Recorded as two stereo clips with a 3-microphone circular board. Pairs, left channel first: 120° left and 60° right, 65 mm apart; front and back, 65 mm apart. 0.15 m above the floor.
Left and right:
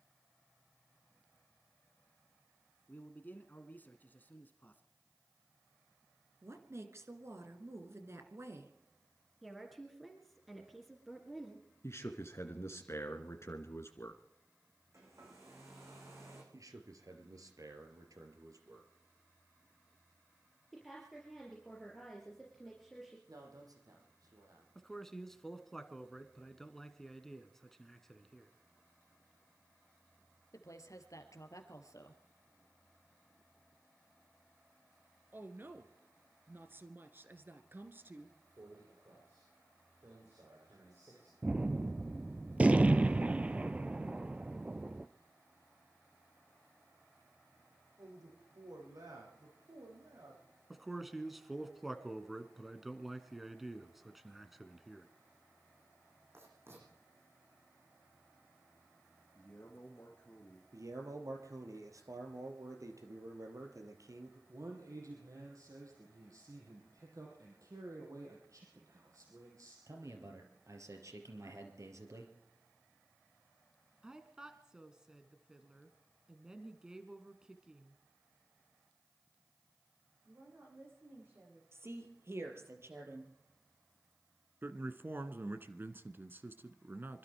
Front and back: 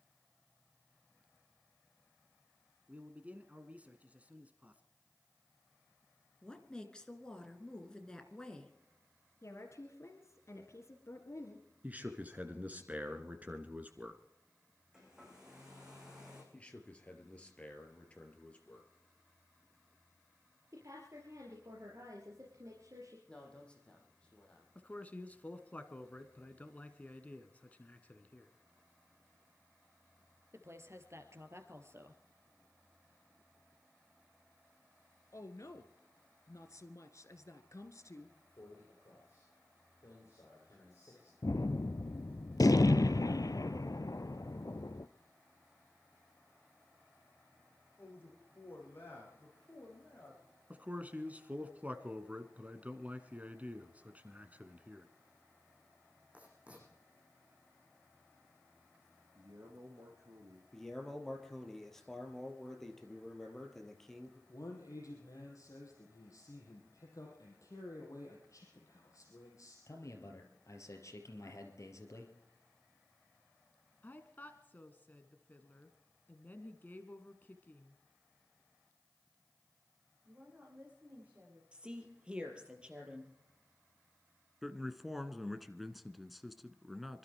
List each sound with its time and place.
2.9 s a man speaking: 140° left, 1.5 m
6.4 s a woman speaking: 70° right, 2 m
9.4 s a woman speaking: 25° left, 2.5 m
11.8 s a man speaking: 125° left, 1.7 m
14.9 s a hair dryer: 100° right, 5.5 m
16.5 s a man speaking: 70° right, 3.5 m
20.7 s a woman speaking: 150° right, 4 m
23.3 s a man speaking: 75° right, 6 m
24.8 s a man speaking: 40° left, 1.4 m
30.5 s a woman speaking: 140° left, 2.5 m
35.3 s a woman speaking: 10° right, 1.8 m
38.4 s a man speaking: 35° right, 8.5 m
41.4 s a gunshot: 10° left, 0.8 m
48.0 s a man speaking: 60° right, 7.5 m
50.7 s a man speaking: 145° right, 1.4 m
56.3 s writing: 110° right, 8 m
59.4 s a man speaking: straight behind, 3 m
60.7 s a man speaking: 85° right, 3 m
64.5 s a man speaking: 30° right, 4.5 m
69.9 s a man speaking: 35° right, 4 m
74.0 s a woman speaking: 5° left, 1.3 m
80.2 s a woman speaking: 115° right, 8 m
81.7 s a woman speaking: 105° right, 3.5 m
84.6 s a man speaking: 95° right, 1.3 m